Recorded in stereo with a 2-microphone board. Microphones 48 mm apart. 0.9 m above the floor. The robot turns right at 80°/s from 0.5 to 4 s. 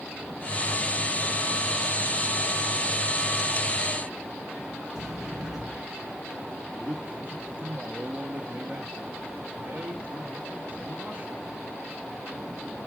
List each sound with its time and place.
4.9 s a sliding door: 10° right (ahead or behind), 4 m
6.7 s a man speaking: 35° right (ahead or behind), 1.4 m